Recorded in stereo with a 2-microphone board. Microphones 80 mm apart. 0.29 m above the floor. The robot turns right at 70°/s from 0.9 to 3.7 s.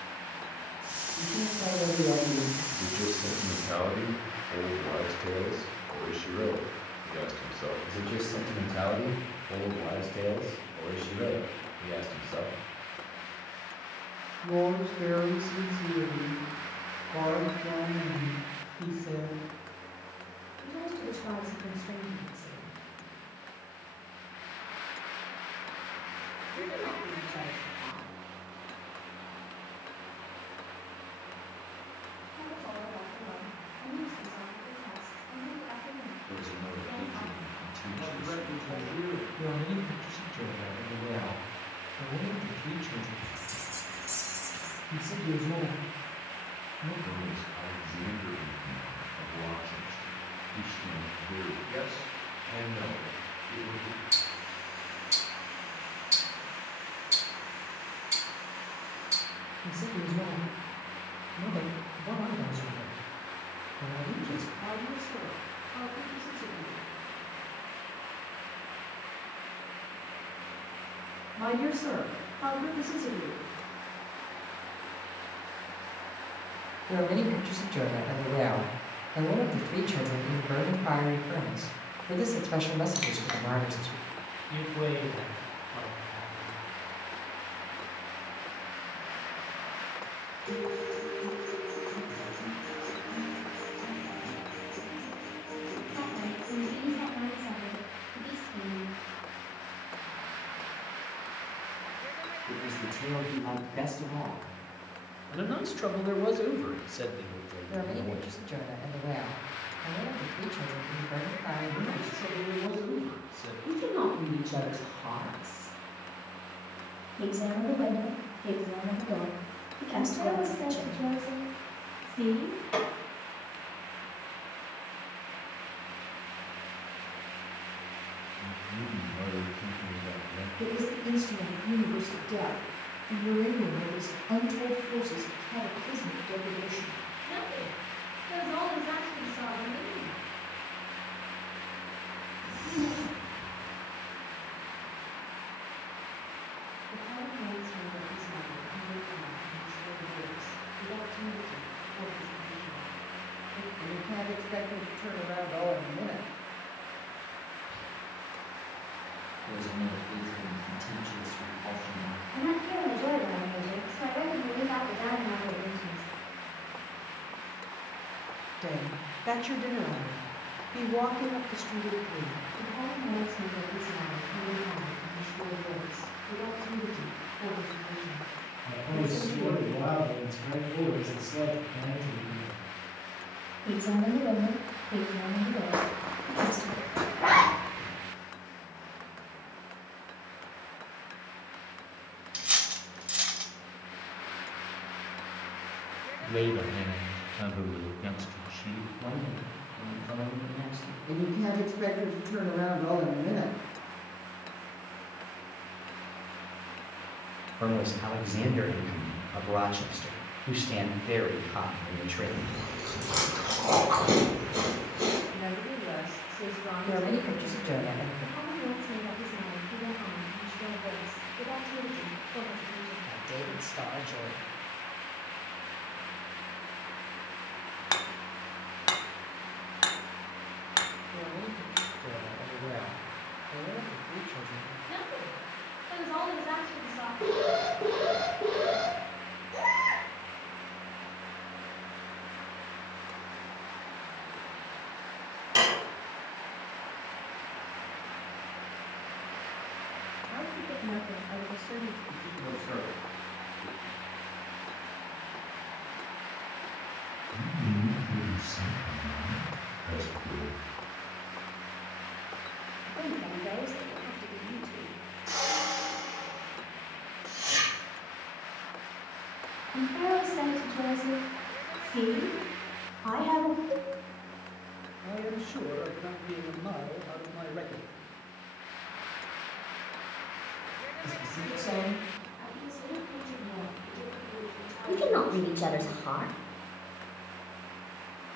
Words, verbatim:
You can highlight the author's Vijay Sentimentality, Old Wives' Tales. Or is she really? He asked himself. Is it just sentimentality, old wives' tales, or is she really? He asked himself. Yours very sincerely, Bart Flannery, he said. He told her to try something strange with Sam. You're not with each other for long. That was all I left alone. Amused himself with his tests and handed out the dinner. There was a note of hatred and contempt. What directed you to do it? There are many pictures of Joe in the well. The woman with the three children. He said there's no... No, there was Alexander of Rochester. He stamped very yes and no. It would be... He said there's no... No, but what are those women? What are they? Just part of the story. All pictures of Julie. My dear sir, how good this is of you. There are many pictures of Jonah and the whale, and one of the three children in the burning fiery furnace. For this and special messages for the martyrs. Give way then, Father That night, when the ladies had not had supper, the beast came in. It was the tale he liked best of all. And a nice trouble there was over it, said the old lady. There are many pictures of Jonah and the whale, and one of the three children in the burning fire. And a nice trouble there was over it, said the... We cannot read each other's hearts. He examined the window, he examined the door, he cast a glance at the children. See? It was the instrument of universal death. The uranium released untold forces of cataclysmic degradation. Nothing. That was all that was actually sovereign anyhow. The common man turned up his mother and looked on and destroyed the books. The opportunity for his position. And you can't expect me to turn around all in a minute. There was a note of hatred and contemptuous repulsion now. I'm not feeling the joy that I measured, so I reckon we'll leave after Dad and I will arrangements. Dad, that's your dinner hour. Be walking up the street at three. The common man's made up his mind, he will have and restore the books. Without timidity or hesitation. I always swore to go out when it's right forward as the sled bang to the ground. He examined the window, he examined the door, he cast a glance. Laid a hand tenderly against her cheek. One minute, one phone the next. And you can't expect her to turn around all in a minute. Colonel Alexander of Rochester, who stand very high in the trade. Nevertheless, so strong. There are many pictures of Jonah and the common man's made up his mind. He will harm and destroy books without timidity or hesitation. By David Starr Jordan. There are many pictures of Jonah and the whale, and one of the three children. Nothing. That was all that was actually saw. How did he get nothing out of a servant's particular servant? You mean that he sent the man? Asked the girl. If anybody goes, it will have to be you two. And Pharaoh said to Joseph, see, I have a... I am sure of not being a mile out of my reckoning. A specific song? After this little pinch of warmth, the different groups retired. We cannot read each other's heart.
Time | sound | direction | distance
1.2 | a man speaking | 30° right | 3.5 m
2.7 | a man speaking | 20° right (ahead or behind) | 1.2 m
7.9 | a man speaking | 15° left (ahead or behind) | 1.1 m
14.4 | a woman speaking | 20° right (ahead or behind) | 1.6 m
20.6 | a woman speaking | 45° left (ahead or behind) | 3 m
26.6 | a woman speaking | 20° left (ahead or behind) | 1.6 m
32.4 | a woman speaking | 20° left (ahead or behind) | 3 m
36.3 | a man speaking | 5° right (ahead or behind) | 3 m
37.9 | a man speaking | 45° left (ahead or behind) | 3 m
39.4 | a man speaking | 5° left (ahead or behind) | 1.9 m
43.2 | a bell | 35° right (ahead or behind) | 1.0 m
44.9 | a man speaking | 30° left (ahead or behind) | 1.2 m
47.0 | a man speaking | 30° left (ahead or behind) | 1.3 m
51.7 | a man speaking | centre (ahead or behind) | 3.5 m
54.1 | ticking | 40° right (ahead or behind) | 2.5 m
59.6 | a man speaking | 10° left (ahead or behind) | 1.0 m
64.6 | a woman speaking | 25° left (ahead or behind) | 3.5 m
71.4 | a woman speaking | 25° right (ahead or behind) | 2.5 m
76.9 | a man speaking | 10° right (ahead or behind) | 1.6 m
83.0 | dripping | 10° right (ahead or behind) | 1.0 m
84.5 | a man speaking | 25° left (ahead or behind) | 2.0 m
90.5 | a guitar | 15° left (ahead or behind) | 1.9 m
95.9 | a woman speaking | 30° left (ahead or behind) | 1.9 m
102.5 | a man speaking | 10° left (ahead or behind) | 2 m
105.3 | a man speaking | centre (ahead or behind) | 0.9 m
107.7 | a man speaking | 5° left (ahead or behind) | 1.6 m
111.7 | a man speaking | 50° left (ahead or behind) | 2.5 m
113.7 | a woman speaking | 50° right (ahead or behind) | 2.5 m
117.2 | a woman speaking | 10° right (ahead or behind) | 3.5 m
120.0 | a woman speaking | 25° right (ahead or behind) | 1.5 m
122.7 | a snare drum | 15° left (ahead or behind) | 2 m
128.4 | a man speaking | 5° right (ahead or behind) | 1.0 m
130.6 | a woman speaking | 60° right (ahead or behind) | 2.5 m
137.3 | a woman speaking | centre (ahead or behind) | 3.5 m
142.4 | a zipper | 60° right (ahead or behind) | 0.8 m
146.9 | a woman speaking | 40° left (ahead or behind) | 1.3 m
153.8 | a woman speaking | 15° right (ahead or behind) | 1.4 m
157.7 | whispering | 70° left (ahead or behind) | 2.5 m
159.5 | a man speaking | 40° left (ahead or behind) | 2 m
162.3 | a woman speaking | 45° left (ahead or behind) | 3.5 m
168.6 | a woman speaking | 5° right (ahead or behind) | 1.0 m
172.6 | a woman speaking | 25° left (ahead or behind) | 1.7 m
178.7 | a man speaking | 60° left (ahead or behind) | 3 m
183.7 | a woman speaking | 20° left (ahead or behind) | 1.7 m
185.7 | footsteps | 20° right (ahead or behind) | 0.8 m
187.2 | a zipper | 15° left (ahead or behind) | 3.5 m
192.3 | cutlery clinking | 15° right (ahead or behind) | 0.7 m
196.2 | a man speaking | centre (ahead or behind) | 1.1 m
199.0 | a man speaking | 25° right (ahead or behind) | 1.6 m
201.1 | a woman speaking | 40° right (ahead or behind) | 3.5 m
207.6 | a man speaking | 20° right (ahead or behind) | 1.3 m
212.2 | chewing | 50° right (ahead or behind) | 2.5 m
215.3 | a woman speaking | 40° left (ahead or behind) | 2.5 m
216.9 | a man speaking | 30° left (ahead or behind) | 1.3 m
218.2 | a woman speaking | 10° left (ahead or behind) | 1.0 m
223.1 | a man speaking | 10° right (ahead or behind) | 1.0 m
227.9 | hammering | 60° left (ahead or behind) | 0.6 m
231.1 | a man speaking | 20° right (ahead or behind) | 0.9 m
234.9 | a woman speaking | 15° left (ahead or behind) | 1.7 m
237.2 | an alarm | 15° left (ahead or behind) | 1.9 m
239.5 | a baby crying | 50° left (ahead or behind) | 2.5 m
245.6 | dishes clattering | 50° right (ahead or behind) | 1.1 m
250.3 | a woman speaking | 25° right (ahead or behind) | 1.1 m
252.1 | a man speaking | 45° left (ahead or behind) | 3 m
257.3 | a man speaking | 40° right (ahead or behind) | 3.5 m
262.9 | a woman speaking | 10° right (ahead or behind) | 1.5 m
265.3 | a whoosh | 45° right (ahead or behind) | 1.4 m
269.7 | a woman speaking | 15° left (ahead or behind) | 2.0 m
273.7 | a cowbell | 80° right | 1.1 m
275.0 | a man speaking | centre (ahead or behind) | 1.1 m
281.0 | a man speaking | 40° left (ahead or behind) | 3 m
282.4 | a woman speaking | 35° left (ahead or behind) | 1.9 m
284.9 | a woman speaking | 25° left (ahead or behind) | 1.0 m